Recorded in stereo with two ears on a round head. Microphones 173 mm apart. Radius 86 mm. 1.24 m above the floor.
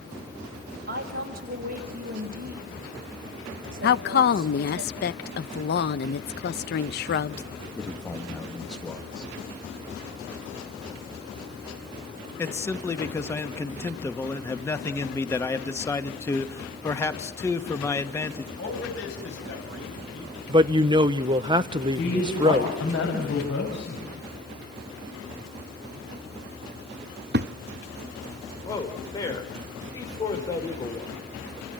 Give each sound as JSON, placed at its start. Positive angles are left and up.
{"t": 0.9, "sound": "a woman speaking", "side_deg": -50, "distance_m": 5.5}
{"t": 3.8, "sound": "a woman speaking", "side_deg": 55, "distance_m": 0.9}
{"t": 7.8, "sound": "a man speaking", "side_deg": 5, "distance_m": 1.6}
{"t": 12.4, "sound": "a man speaking", "side_deg": 15, "distance_m": 1.5}
{"t": 18.6, "sound": "a man speaking", "side_deg": 65, "distance_m": 8.5}
{"t": 20.5, "sound": "a woman speaking", "side_deg": -25, "distance_m": 1.0}
{"t": 22.0, "sound": "a man speaking", "side_deg": 70, "distance_m": 7.5}
{"t": 27.3, "sound": "a thud", "side_deg": -55, "distance_m": 0.8}
{"t": 28.6, "sound": "a man speaking", "side_deg": 20, "distance_m": 5.5}